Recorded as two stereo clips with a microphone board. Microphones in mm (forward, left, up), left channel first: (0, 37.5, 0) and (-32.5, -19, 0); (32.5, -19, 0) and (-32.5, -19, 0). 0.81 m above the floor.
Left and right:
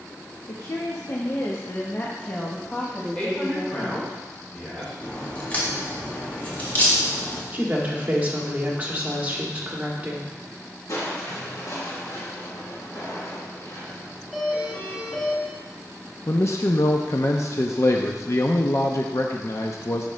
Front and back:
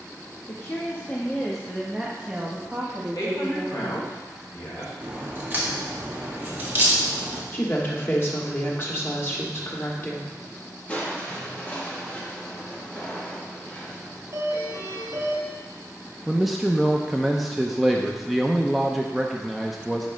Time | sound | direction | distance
0.5 | a woman speaking | 35° left | 1.0 m
3.1 | a man speaking | 15° right | 3 m
5.0 | a crack | 120° left | 1.8 m
7.5 | a woman speaking | 55° right | 1.8 m
10.9 | crushing | 60° left | 1.6 m
14.3 | a doorbell | 145° left | 2.5 m
16.3 | a man speaking | 90° left | 0.6 m